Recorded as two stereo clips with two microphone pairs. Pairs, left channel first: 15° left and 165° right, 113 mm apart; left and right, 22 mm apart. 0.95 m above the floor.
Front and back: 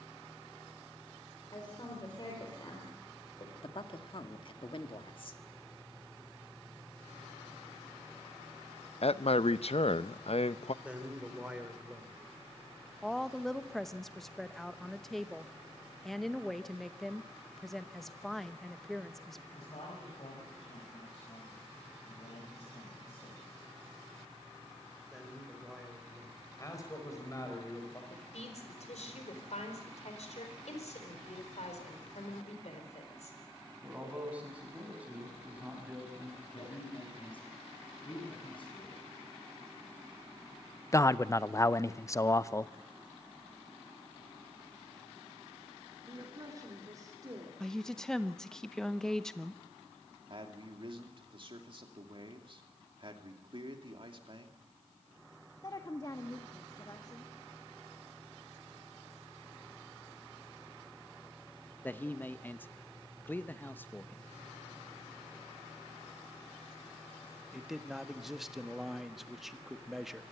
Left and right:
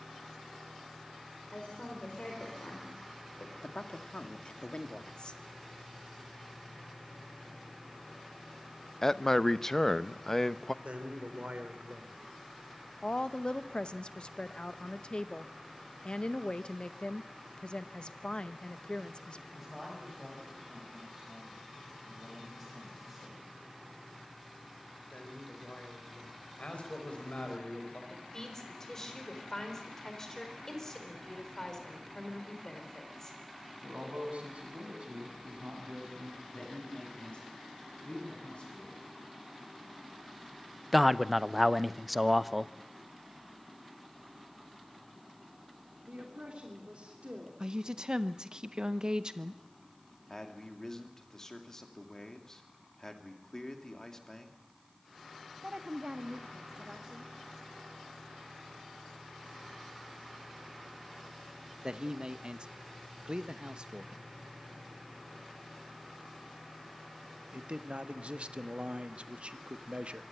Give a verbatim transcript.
I saw the favorite one. The bucket hung at the windlass. At my return, I inquired. The wire all the little presents were spread out on a table, and in a way to make them present as fine an appearance as possible. Ask what was the matter with your bucket. Feeds the tissue, refines the texture, instantly beautifies, and permanently benefits. For although sensibility is not built into the mechanism, even if muscular. God would not allow anything so awful. Are you determined to keep your engagement? Had we risen to the surface of the waves? Had we cleared the ice bank? Better come down and meet me, Mister Darcy. That he may enter. Clear the house for him. It did not exist in lines which he could measure.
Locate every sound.
1.5 s a woman speaking: 65° left, 4 m
3.6 s a man speaking: 55° left, 1.5 m
9.0 s a man speaking: 25° left, 0.6 m
10.8 s a man speaking: 85° right, 2.5 m
13.0 s a woman speaking: 100° left, 0.8 m
19.6 s a man speaking: straight ahead, 5 m
25.1 s a man speaking: 110° left, 3.5 m
26.6 s a man speaking: 75° left, 5 m
28.1 s a woman speaking: 25° left, 4.5 m
33.8 s a man speaking: 85° right, 6.5 m
36.5 s a man speaking: 55° left, 7.5 m
40.9 s a man speaking: straight ahead, 0.5 m
46.0 s a woman speaking: 105° right, 3 m
47.6 s a woman speaking: 65° right, 0.8 m
50.3 s a man speaking: 155° left, 2.5 m
55.6 s a woman speaking: 40° right, 1.3 m
61.8 s a man speaking: 55° right, 0.8 m
67.5 s a man speaking: 75° right, 1.2 m